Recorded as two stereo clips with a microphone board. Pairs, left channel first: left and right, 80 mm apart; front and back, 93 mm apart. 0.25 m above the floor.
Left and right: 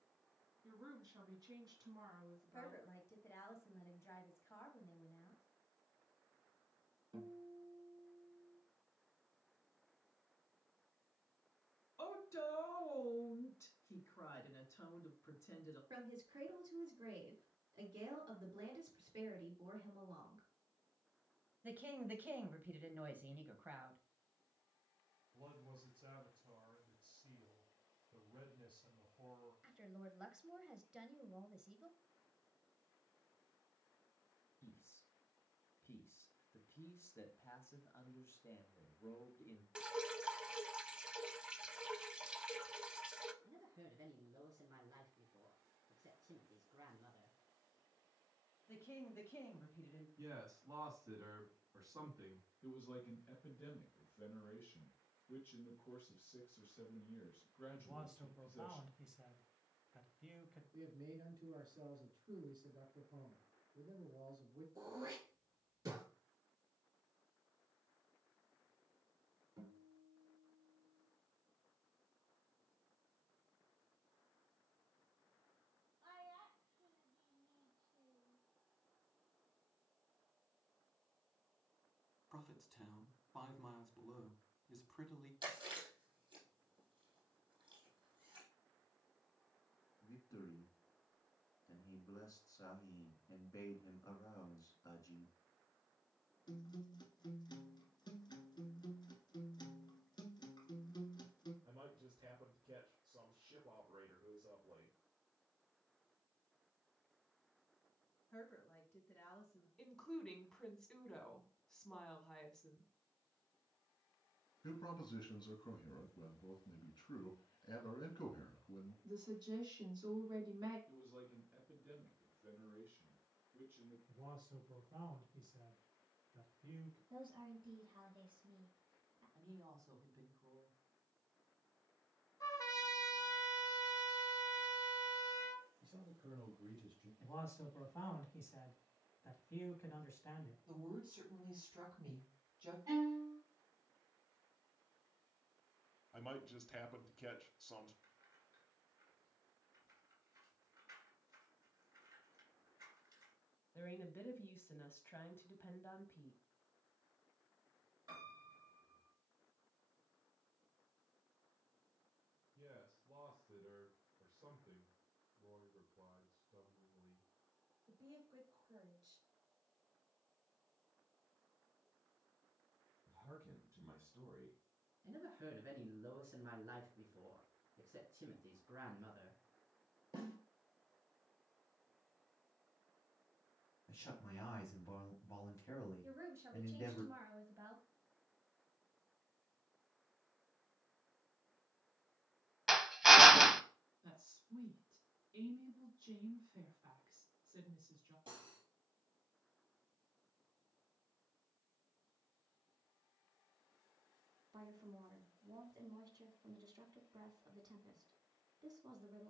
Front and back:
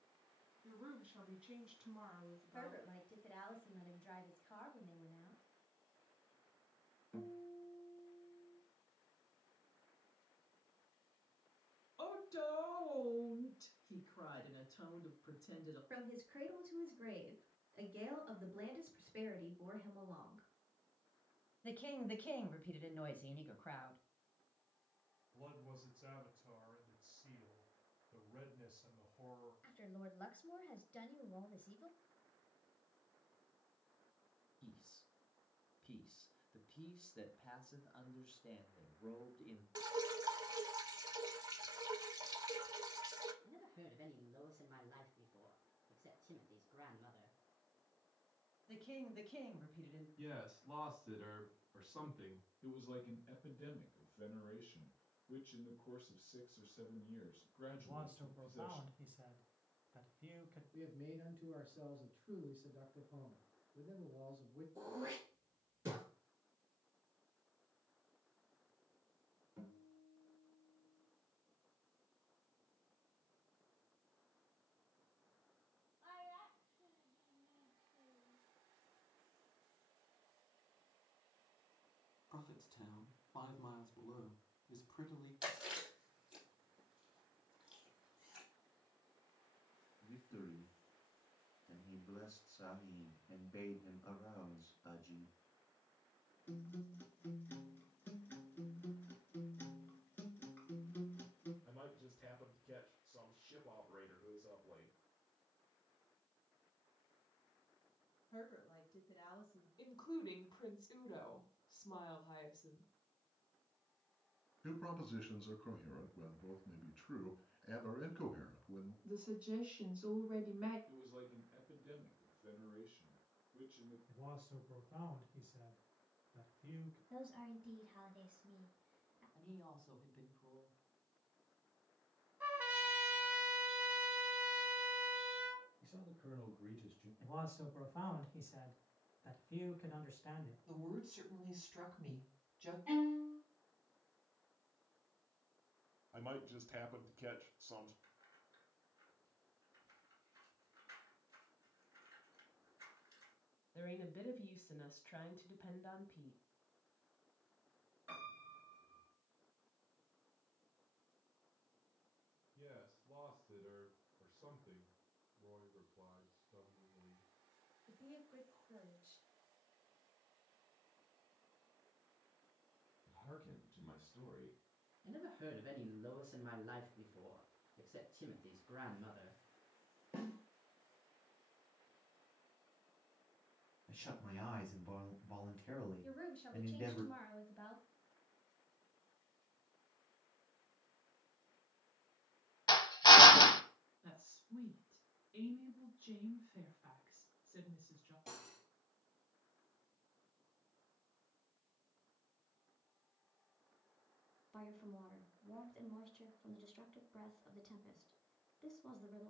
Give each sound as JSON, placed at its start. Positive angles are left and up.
{"t": 0.6, "sound": "a woman speaking", "azimuth_deg": -120, "distance_m": 1.4}
{"t": 2.5, "sound": "a woman speaking", "azimuth_deg": 70, "distance_m": 1.5}
{"t": 7.1, "sound": "a guitar", "azimuth_deg": -80, "distance_m": 2.5}
{"t": 12.0, "sound": "a woman speaking", "azimuth_deg": 40, "distance_m": 2.0}
{"t": 15.9, "sound": "a woman speaking", "azimuth_deg": -110, "distance_m": 3.0}
{"t": 21.6, "sound": "a woman speaking", "azimuth_deg": -50, "distance_m": 1.1}
{"t": 25.3, "sound": "a man speaking", "azimuth_deg": -105, "distance_m": 5.0}
{"t": 29.6, "sound": "a woman speaking", "azimuth_deg": -25, "distance_m": 0.9}
{"t": 34.6, "sound": "a man speaking", "azimuth_deg": 70, "distance_m": 1.0}
{"t": 39.8, "sound": "dripping", "azimuth_deg": -165, "distance_m": 0.5}
{"t": 43.4, "sound": "a woman speaking", "azimuth_deg": -125, "distance_m": 4.0}
{"t": 48.7, "sound": "a woman speaking", "azimuth_deg": 80, "distance_m": 1.3}
{"t": 50.2, "sound": "a man speaking", "azimuth_deg": -100, "distance_m": 2.0}
{"t": 52.6, "sound": "a man speaking", "azimuth_deg": 50, "distance_m": 1.5}
{"t": 57.8, "sound": "a man speaking", "azimuth_deg": -155, "distance_m": 1.0}
{"t": 60.7, "sound": "a man speaking", "azimuth_deg": -110, "distance_m": 3.0}
{"t": 64.8, "sound": "throat clearing", "azimuth_deg": -120, "distance_m": 4.0}
{"t": 69.6, "sound": "a guitar", "azimuth_deg": -110, "distance_m": 3.5}
{"t": 76.0, "sound": "a child speaking", "azimuth_deg": -110, "distance_m": 4.0}
{"t": 82.3, "sound": "a man speaking", "azimuth_deg": 5, "distance_m": 1.4}
{"t": 85.4, "sound": "chewing", "azimuth_deg": -100, "distance_m": 4.0}
{"t": 90.0, "sound": "a man speaking", "azimuth_deg": 50, "distance_m": 2.0}
{"t": 96.5, "sound": "a guitar", "azimuth_deg": 70, "distance_m": 1.4}
{"t": 101.6, "sound": "a man speaking", "azimuth_deg": -95, "distance_m": 2.5}
{"t": 108.3, "sound": "a woman speaking", "azimuth_deg": 35, "distance_m": 1.9}
{"t": 109.8, "sound": "a woman speaking", "azimuth_deg": 10, "distance_m": 1.7}
{"t": 114.6, "sound": "a man speaking", "azimuth_deg": 80, "distance_m": 2.5}
{"t": 119.0, "sound": "a woman speaking", "azimuth_deg": -105, "distance_m": 3.5}
{"t": 120.9, "sound": "a man speaking", "azimuth_deg": -120, "distance_m": 1.6}
{"t": 124.1, "sound": "a man speaking", "azimuth_deg": -115, "distance_m": 4.0}
{"t": 127.1, "sound": "a woman speaking", "azimuth_deg": -100, "distance_m": 4.5}
{"t": 129.3, "sound": "a woman speaking", "azimuth_deg": -75, "distance_m": 1.9}
{"t": 132.4, "sound": "a trumpet", "azimuth_deg": 110, "distance_m": 1.3}
{"t": 135.8, "sound": "a man speaking", "azimuth_deg": -100, "distance_m": 3.5}
{"t": 137.2, "sound": "a man speaking", "azimuth_deg": 50, "distance_m": 2.0}
{"t": 140.7, "sound": "a woman speaking", "azimuth_deg": -105, "distance_m": 4.5}
{"t": 142.9, "sound": "a violin", "azimuth_deg": -110, "distance_m": 2.0}
{"t": 146.1, "sound": "a man speaking", "azimuth_deg": 170, "distance_m": 1.1}
{"t": 148.0, "sound": "keys jangling", "azimuth_deg": -125, "distance_m": 2.5}
{"t": 153.8, "sound": "a woman speaking", "azimuth_deg": 50, "distance_m": 1.3}
{"t": 158.1, "sound": "a piano", "azimuth_deg": -115, "distance_m": 4.0}
{"t": 162.6, "sound": "a man speaking", "azimuth_deg": -120, "distance_m": 3.0}
{"t": 167.9, "sound": "a woman speaking", "azimuth_deg": -115, "distance_m": 4.0}
{"t": 173.1, "sound": "a man speaking", "azimuth_deg": -55, "distance_m": 2.0}
{"t": 175.0, "sound": "a woman speaking", "azimuth_deg": -125, "distance_m": 3.5}
{"t": 180.1, "sound": "a snare drum", "azimuth_deg": -110, "distance_m": 4.5}
{"t": 183.9, "sound": "a man speaking", "azimuth_deg": 65, "distance_m": 1.7}
{"t": 186.0, "sound": "a woman speaking", "azimuth_deg": -70, "distance_m": 1.5}
{"t": 192.7, "sound": "a drill", "azimuth_deg": -5, "distance_m": 0.5}
{"t": 194.0, "sound": "a woman speaking", "azimuth_deg": -110, "distance_m": 3.0}
{"t": 198.3, "sound": "cutlery clinking", "azimuth_deg": -100, "distance_m": 3.5}
{"t": 204.5, "sound": "a woman speaking", "azimuth_deg": -85, "distance_m": 1.9}